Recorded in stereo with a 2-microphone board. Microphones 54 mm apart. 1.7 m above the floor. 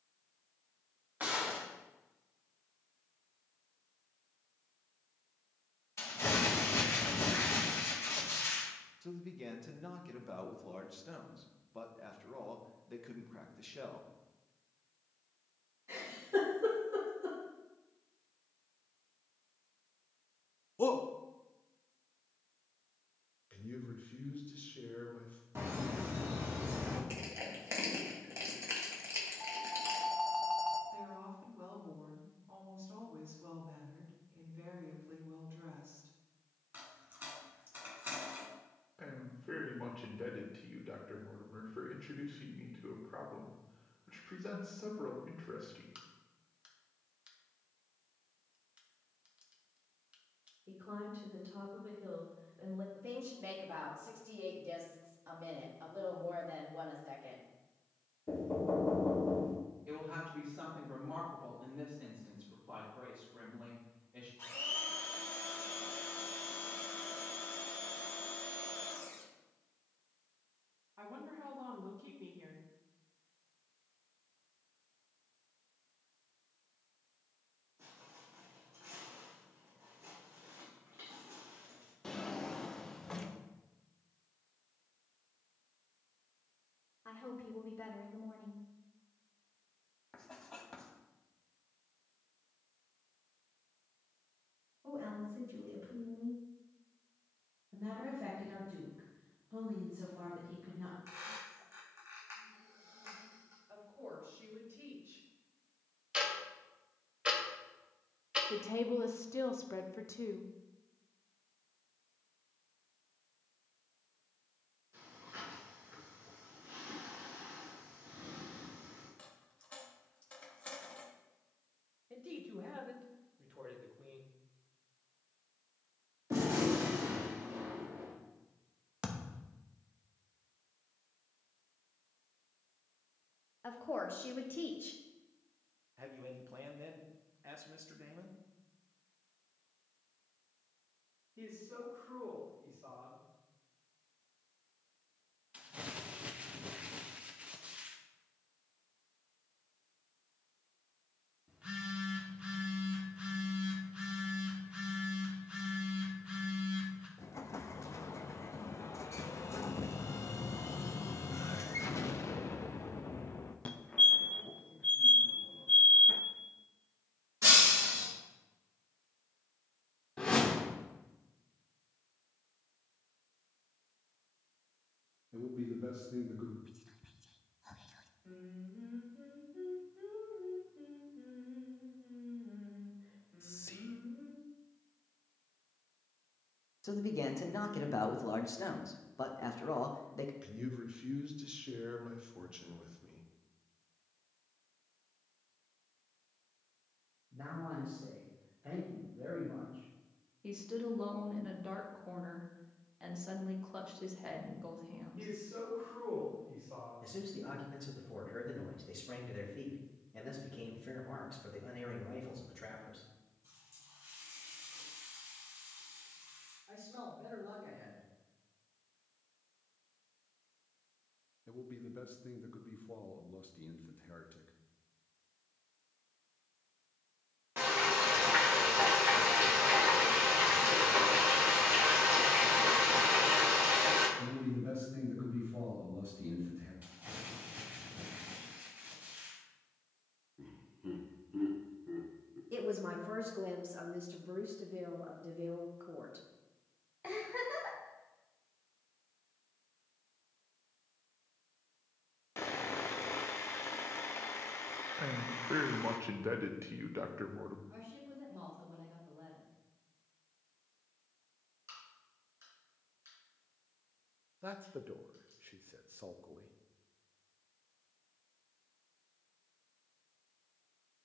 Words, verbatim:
So they began to knock it about with large stones, but after all, they couldn't crack the shell. Oh! And you've refused to share my. F- They are often well born, almost always well mannered, invariably well dressed. I am very much indebted to you, Doctor Mortimer, for introducing me to a problem which presents several interesting. He climbed to the top of a hill and lit The thing should make about sixty-eight discs a minute, a little more than one a second. It will have to be something remarkable in this instance, replied Grace grimly. As she I wonder how long they'll keep me here. I hope he will be better in the morning. Oh, Alice and Julia, please. The matter affected our Duke, only insofar that he could not. Of course, she would teach. The table is still spread for two. Indeed you haven't, retorted the Queen. Of course, she would teach. Have you any plan, then? Asked Mister Damon. He is so cruel, he sobbed. It will be the best thing the good. See. So they began to knock it about with large stones, but after all, they. And you've refused to share my fortune with me. Now I'm safe. Thank you very much. He stood alone in a dark corner and suddenly clutched his head in both hands. He is so cruel, he sobbed. As soon as the occupants of the fort heard the noise, they sprang to their feet, and thus became fair marks for the unerring rifles of the trappers. I smell better luck ahead. It will be the best thing that could befall a lusty infant heretic. It will be the best thing that could befall a lusty infant heretic. It was my first glimpse of Mister Bruce DeVille of DeVille Court. I am very much indebted to you, Doctor Mortimer. Our ship was at Malta when I got the letter. That's the door, she said sulkily.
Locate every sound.
1.2 s a gunshot: 35° right (ahead or behind), 2.5 m
6.0 s crumpling: 60° left (ahead or behind), 1.9 m
9.0 s a man speaking: 5° right (ahead or behind), 1.0 m
15.9 s a giggle: 65° right (ahead or behind), 4 m
20.8 s a shout: 40° left (ahead or behind), 0.7 m
23.5 s a man speaking: 30° left (ahead or behind), 1.5 m
25.6 s laughter: 55° right (ahead or behind), 2 m
27.1 s crushing: 60° right (ahead or behind), 1.6 m
29.4 s a phone ringing: centre (ahead or behind), 1.1 m
30.9 s a woman speaking: 55° right (ahead or behind), 3.5 m
36.7 s a dropped coin: 40° right (ahead or behind), 2.5 m
39.0 s a man speaking: 5° left (ahead or behind), 1.4 m
46.0 s a crack: 25° right (ahead or behind), 1.2 m
50.7 s a woman speaking: 60° right (ahead or behind), 2.5 m
52.9 s a woman speaking: 65° right (ahead or behind), 2.5 m
58.3 s knocking: 25° left (ahead or behind), 2.5 m
59.9 s a woman speaking: 40° right (ahead or behind), 3 m
64.4 s a blender: 45° left (ahead or behind), 1.7 m
71.0 s a woman speaking: 70° right (ahead or behind), 1.9 m
77.8 s footsteps: 60° right (ahead or behind), 4 m; by 81.9 s 70° right (ahead or behind), 6.5 m
82.0 s a drawer: 10° left (ahead or behind), 0.8 m
87.0 s a woman speaking: 50° left (ahead or behind), 1.9 m
90.1 s writing: 15° left (ahead or behind), 1.8 m
94.8 s a woman speaking: 80° right, 4.5 m
97.7 s a woman speaking: 90° right, 2.5 m
101.1 s a squeak: 65° right (ahead or behind), 4 m
103.7 s a woman speaking: 55° right (ahead or behind), 4 m
106.1 s ticking: 20° right (ahead or behind), 1.3 m
108.5 s a woman speaking: 60° left (ahead or behind), 0.8 m
114.9 s breathing: 65° right (ahead or behind), 3.5 m
119.2 s a dropped coin: 25° left (ahead or behind), 1.1 m
122.1 s a man speaking: 25° right (ahead or behind), 1.3 m
126.3 s a gunshot: 65° right (ahead or behind), 1.9 m
129.0 s a thud: 20° right (ahead or behind), 1.0 m
133.6 s a woman speaking: 45° left (ahead or behind), 1.2 m
136.0 s a man speaking: 60° right (ahead or behind), 1.2 m
141.4 s a man speaking: 85° right, 4 m
145.5 s crumpling: 25° right (ahead or behind), 0.7 m
151.5 s a phone buzzing: 25° right (ahead or behind), 1.6 m
157.2 s an explosion: 65° left (ahead or behind), 0.5 m
163.7 s a fire alarm: 25° left (ahead or behind), 0.7 m
167.4 s breaking glass: 65° right (ahead or behind), 2.5 m
170.2 s a whoosh: 15° left (ahead or behind), 1.4 m
175.3 s a man speaking: 70° right (ahead or behind), 1.7 m
176.6 s whispering: 5° right (ahead or behind), 0.6 m
178.2 s singing: 20° right (ahead or behind), 2.0 m
183.4 s whispering: 50° left (ahead or behind), 0.6 m
186.8 s a man speaking: 85° left, 0.9 m
190.4 s a man speaking: 15° right (ahead or behind), 1.1 m
197.3 s a man speaking: 80° right, 2.5 m
200.4 s a woman speaking: 15° right (ahead or behind), 1.4 m
205.2 s a man speaking: 50° right (ahead or behind), 3.5 m
207.0 s a man speaking: 10° left (ahead or behind), 2 m
213.4 s a running tap: 70° right (ahead or behind), 4 m
216.7 s a man speaking: 75° right (ahead or behind), 4.5 m
221.5 s a man speaking: 30° left (ahead or behind), 0.8 m
227.6 s frying: 45° right (ahead or behind), 1.6 m
234.2 s a man speaking: 70° right (ahead or behind), 4 m
236.8 s crumpling: 40° right (ahead or behind), 2.5 m
240.4 s laughter: 20° right (ahead or behind), 1.2 m
242.5 s a woman speaking: 45° right (ahead or behind), 1.3 m
247.0 s a giggle: 35° right (ahead or behind), 3.5 m
252.4 s sawing: 55° left (ahead or behind), 0.7 m
255.0 s a man speaking: 60° right (ahead or behind), 0.8 m
257.7 s a woman speaking: 80° right, 3 m
261.7 s a crack: 65° right (ahead or behind), 4 m
264.4 s a man speaking: 40° right (ahead or behind), 0.6 m